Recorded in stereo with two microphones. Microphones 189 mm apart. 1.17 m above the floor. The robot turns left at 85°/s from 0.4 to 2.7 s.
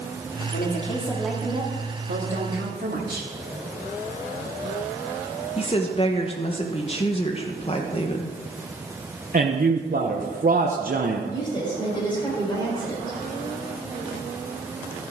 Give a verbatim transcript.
When it's a case of life and death, those don't count for much. He says beggars mustn't be choosers, replied David. And you thought a frost giant. Eustace made the discovery by accident.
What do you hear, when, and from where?
0.5 s a woman speaking: 65° left, 2 m; by 3.3 s 125° right, 2 m
5.6 s a woman speaking: 30° left (ahead or behind), 1.1 m
9.3 s a man speaking: 50° right (ahead or behind), 0.9 m
11.3 s a woman speaking: 25° left (ahead or behind), 4 m